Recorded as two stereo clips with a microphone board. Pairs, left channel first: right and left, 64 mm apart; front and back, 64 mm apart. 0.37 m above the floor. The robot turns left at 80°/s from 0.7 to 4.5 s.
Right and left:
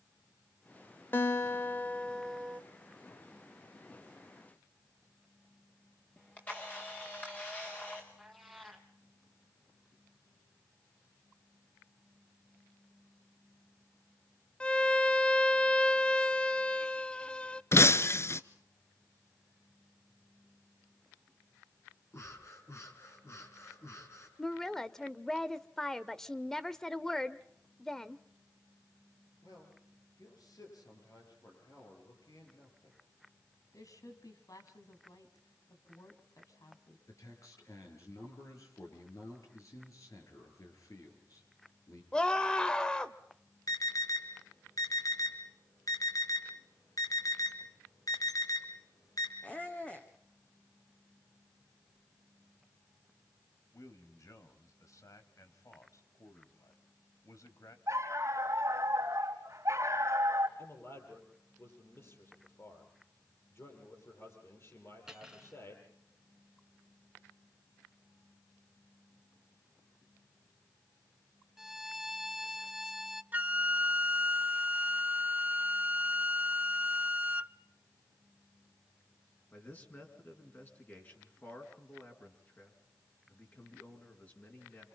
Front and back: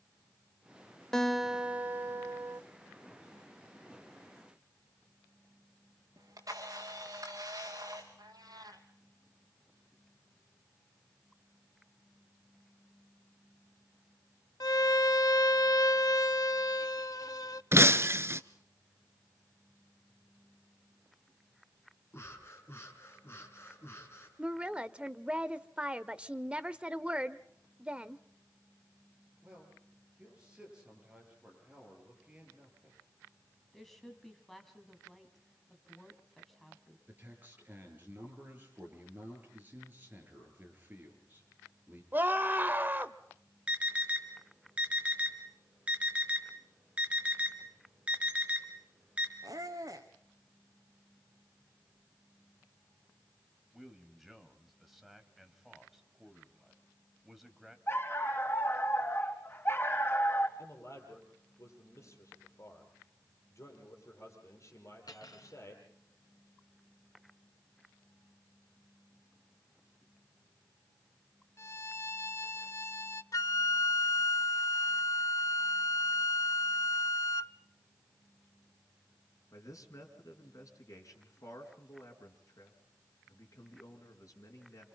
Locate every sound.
1.1 s a guitar: 80° right, 1.4 m; by 2.6 s 165° left, 1.4 m
6.2 s a camera shutter: 155° right, 5.5 m
8.2 s a cat meowing: 175° right, 2.5 m
14.6 s a violin: 15° right, 0.7 m
17.7 s breaking glass: 135° right, 0.9 m
22.1 s breathing: 50° right, 5 m
24.4 s a woman speaking: 155° right, 0.9 m
29.4 s a man speaking: 105° right, 10 m
33.7 s a woman speaking: 90° right, 3 m
37.1 s a man speaking: 120° right, 7.5 m
42.1 s a scream: 155° right, 1.4 m
43.7 s an alarm: 110° right, 4.5 m
49.4 s a squeak: 160° right, 2.5 m
53.7 s a man speaking: 95° right, 2.5 m
57.9 s a dog barking: 50° left, 3.5 m
60.6 s a man speaking: 45° right, 9.5 m
65.1 s cutlery clinking: 10° left, 2.5 m
71.6 s a violin: 10° left, 0.7 m
73.3 s a flute: 25° left, 0.5 m
79.5 s a man speaking: 30° right, 5.5 m